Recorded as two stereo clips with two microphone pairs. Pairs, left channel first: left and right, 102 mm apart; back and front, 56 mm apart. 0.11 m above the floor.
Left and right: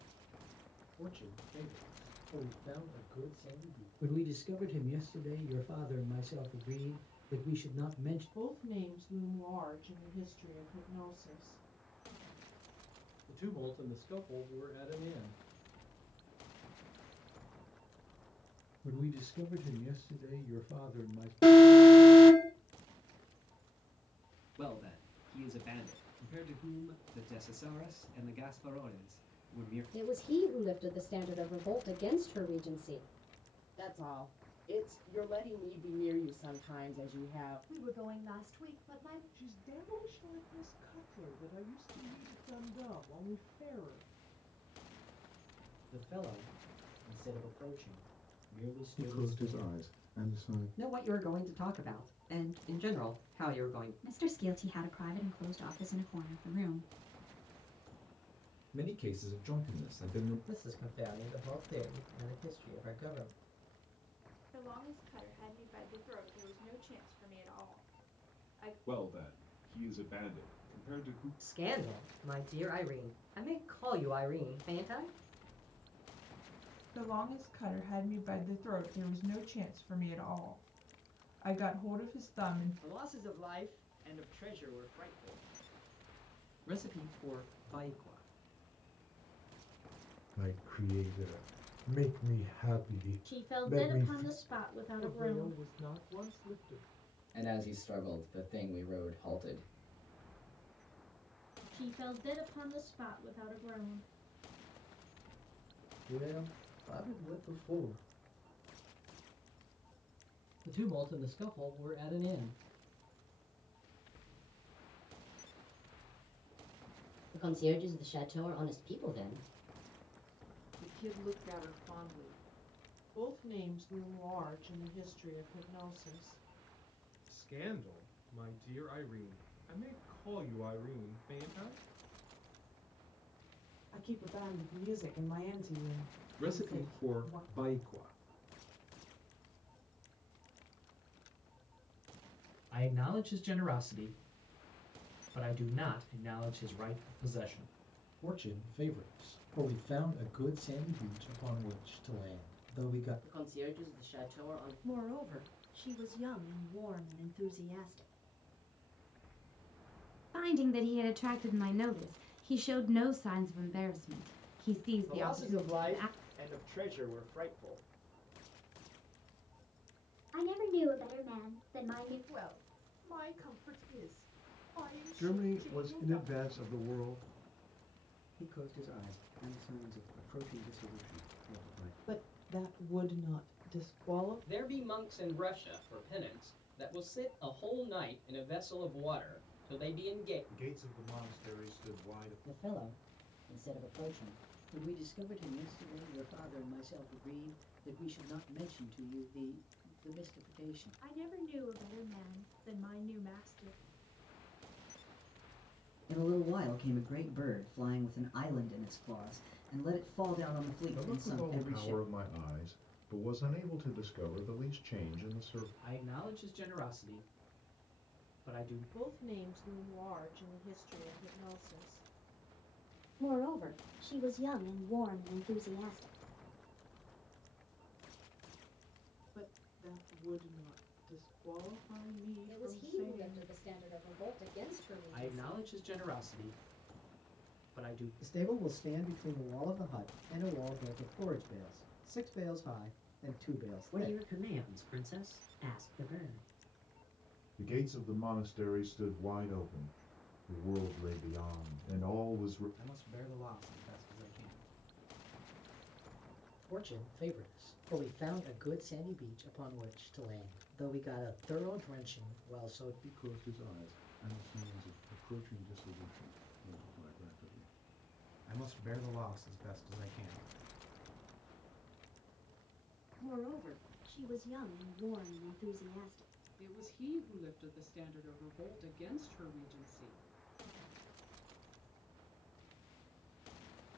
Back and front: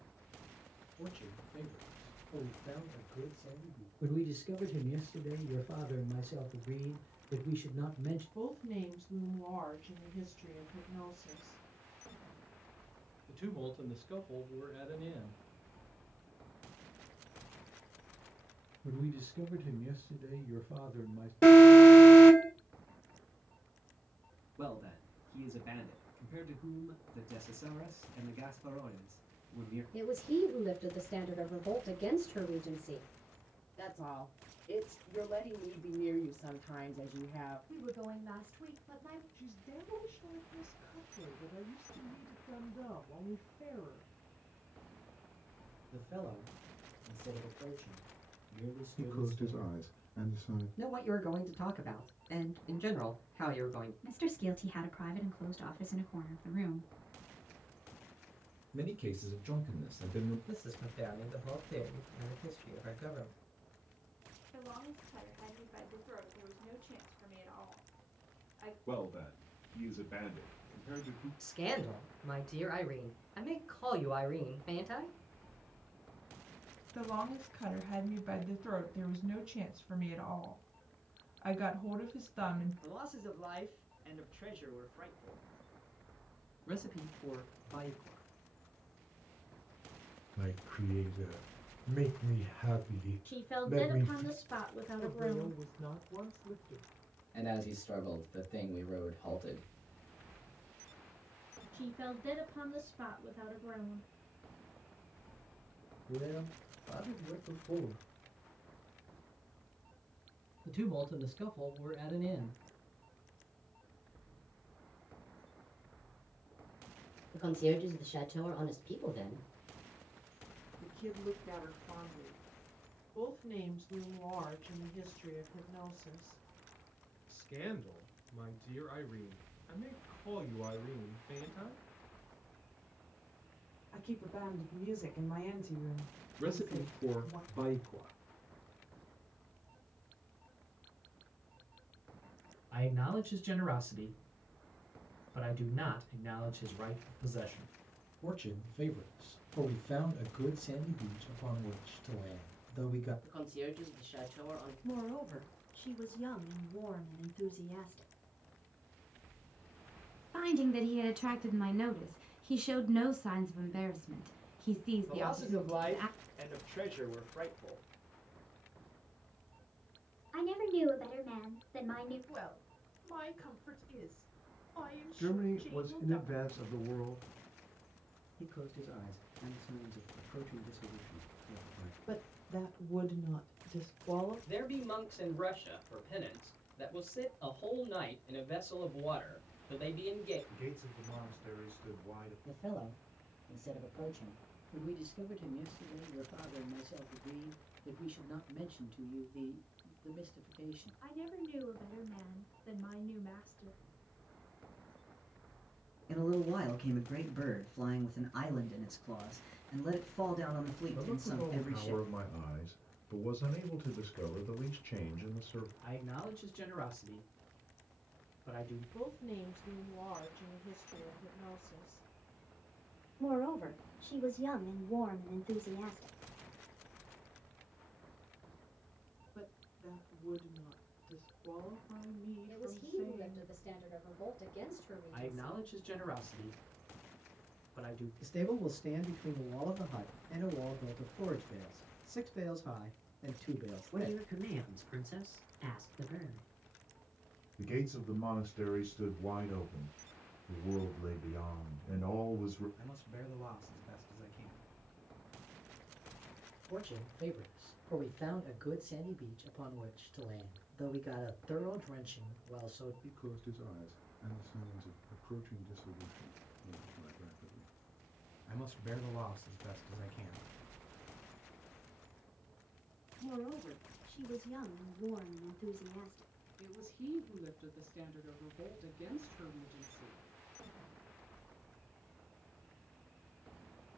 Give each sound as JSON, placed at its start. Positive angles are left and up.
{"t": 1.0, "sound": "a man speaking", "azimuth_deg": -45, "distance_m": 1.1}
{"t": 4.0, "sound": "a man speaking", "azimuth_deg": -35, "distance_m": 1.9}
{"t": 8.3, "sound": "a woman speaking", "azimuth_deg": 90, "distance_m": 1.8}
{"t": 13.3, "sound": "a man speaking", "azimuth_deg": 65, "distance_m": 1.3}
{"t": 18.8, "sound": "a man speaking", "azimuth_deg": 30, "distance_m": 1.5}
{"t": 21.4, "sound": "an alarm", "azimuth_deg": 125, "distance_m": 3.0}
{"t": 24.6, "sound": "a man speaking", "azimuth_deg": -5, "distance_m": 1.8}
{"t": 29.9, "sound": "a woman speaking", "azimuth_deg": 105, "distance_m": 2.5}
{"t": 33.8, "sound": "a woman speaking", "azimuth_deg": 130, "distance_m": 2.5}
{"t": 37.7, "sound": "a woman speaking", "azimuth_deg": -40, "distance_m": 1.9}
{"t": 39.3, "sound": "a woman speaking", "azimuth_deg": 150, "distance_m": 3.0}
{"t": 45.9, "sound": "a man speaking", "azimuth_deg": -20, "distance_m": 1.6}
{"t": 49.0, "sound": "a man speaking", "azimuth_deg": 130, "distance_m": 3.0}
{"t": 50.8, "sound": "a man speaking", "azimuth_deg": 155, "distance_m": 2.5}
{"t": 54.0, "sound": "a woman speaking", "azimuth_deg": 130, "distance_m": 1.7}
{"t": 58.7, "sound": "a man speaking", "azimuth_deg": 30, "distance_m": 1.5}
{"t": 60.5, "sound": "a man speaking", "azimuth_deg": -75, "distance_m": 2.0}
{"t": 64.5, "sound": "a woman speaking", "azimuth_deg": -10, "distance_m": 1.8}
{"t": 68.9, "sound": "a man speaking", "azimuth_deg": 125, "distance_m": 3.0}
{"t": 71.4, "sound": "a man speaking", "azimuth_deg": -115, "distance_m": 1.2}
{"t": 77.0, "sound": "a woman speaking", "azimuth_deg": 60, "distance_m": 1.9}
{"t": 82.8, "sound": "a man speaking", "azimuth_deg": -25, "distance_m": 1.1}
{"t": 86.7, "sound": "a man speaking", "azimuth_deg": 155, "distance_m": 1.1}
{"t": 90.4, "sound": "a man speaking", "azimuth_deg": 75, "distance_m": 1.4}
{"t": 93.2, "sound": "a woman speaking", "azimuth_deg": 135, "distance_m": 1.8}
{"t": 95.0, "sound": "a woman speaking", "azimuth_deg": 120, "distance_m": 4.0}
{"t": 97.3, "sound": "a man speaking", "azimuth_deg": 135, "distance_m": 3.5}
{"t": 101.7, "sound": "a woman speaking", "azimuth_deg": -35, "distance_m": 2.0}
{"t": 106.1, "sound": "a man speaking", "azimuth_deg": 155, "distance_m": 1.6}
{"t": 110.7, "sound": "a man speaking", "azimuth_deg": -70, "distance_m": 2.5}
{"t": 117.3, "sound": "a woman speaking", "azimuth_deg": 120, "distance_m": 2.5}
{"t": 120.8, "sound": "a woman speaking", "azimuth_deg": -20, "distance_m": 1.3}
{"t": 123.2, "sound": "a woman speaking", "azimuth_deg": 120, "distance_m": 3.0}
{"t": 127.3, "sound": "a man speaking", "azimuth_deg": 140, "distance_m": 1.7}
{"t": 133.9, "sound": "a woman speaking", "azimuth_deg": 115, "distance_m": 2.5}
{"t": 136.4, "sound": "a man speaking", "azimuth_deg": -10, "distance_m": 1.3}
{"t": 142.7, "sound": "a man speaking", "azimuth_deg": -20, "distance_m": 2.5}
{"t": 148.2, "sound": "a man speaking", "azimuth_deg": 110, "distance_m": 2.5}
{"t": 153.2, "sound": "a woman speaking", "azimuth_deg": -50, "distance_m": 1.3}
{"t": 154.8, "sound": "a woman speaking", "azimuth_deg": -155, "distance_m": 1.3}
{"t": 160.3, "sound": "a woman speaking", "azimuth_deg": -25, "distance_m": 1.0}
{"t": 165.1, "sound": "a man speaking", "azimuth_deg": -70, "distance_m": 1.7}
{"t": 170.3, "sound": "a woman speaking", "azimuth_deg": -95, "distance_m": 1.2}
{"t": 172.3, "sound": "a woman speaking", "azimuth_deg": -115, "distance_m": 1.3}
{"t": 175.2, "sound": "a man speaking", "azimuth_deg": 165, "distance_m": 2.0}
{"t": 178.4, "sound": "a man speaking", "azimuth_deg": 145, "distance_m": 2.5}
{"t": 182.1, "sound": "a woman speaking", "azimuth_deg": 125, "distance_m": 2.5}
{"t": 184.5, "sound": "a man speaking", "azimuth_deg": 135, "distance_m": 2.5}
{"t": 190.5, "sound": "a man speaking", "azimuth_deg": -20, "distance_m": 2.0}
{"t": 192.4, "sound": "a man speaking", "azimuth_deg": 105, "distance_m": 2.5}
{"t": 194.7, "sound": "a man speaking", "azimuth_deg": 25, "distance_m": 1.1}
{"t": 201.0, "sound": "a woman speaking", "azimuth_deg": 165, "distance_m": 1.1}
{"t": 206.1, "sound": "a man speaking", "azimuth_deg": 95, "distance_m": 2.5}
{"t": 210.9, "sound": "a man speaking", "azimuth_deg": 135, "distance_m": 2.0}
{"t": 215.8, "sound": "a man speaking", "azimuth_deg": 115, "distance_m": 2.0}
{"t": 218.9, "sound": "a woman speaking", "azimuth_deg": 145, "distance_m": 3.0}
{"t": 223.2, "sound": "a woman speaking", "azimuth_deg": 125, "distance_m": 3.0}
{"t": 229.3, "sound": "a woman speaking", "azimuth_deg": 160, "distance_m": 1.5}
{"t": 232.5, "sound": "a woman speaking", "azimuth_deg": 140, "distance_m": 4.0}
{"t": 235.1, "sound": "a man speaking", "azimuth_deg": -170, "distance_m": 1.5}
{"t": 238.2, "sound": "a man speaking", "azimuth_deg": 100, "distance_m": 1.4}
{"t": 243.9, "sound": "a woman speaking", "azimuth_deg": -45, "distance_m": 1.8}
{"t": 247.6, "sound": "a man speaking", "azimuth_deg": 110, "distance_m": 2.5}
{"t": 252.8, "sound": "a man speaking", "azimuth_deg": 140, "distance_m": 2.5}
{"t": 256.7, "sound": "a man speaking", "azimuth_deg": 20, "distance_m": 1.8}
{"t": 263.0, "sound": "a man speaking", "azimuth_deg": 5, "distance_m": 1.6}
{"t": 268.5, "sound": "a man speaking", "azimuth_deg": -160, "distance_m": 1.5}
{"t": 273.2, "sound": "a woman speaking", "azimuth_deg": 155, "distance_m": 1.4}
{"t": 276.6, "sound": "a woman speaking", "azimuth_deg": -5, "distance_m": 2.0}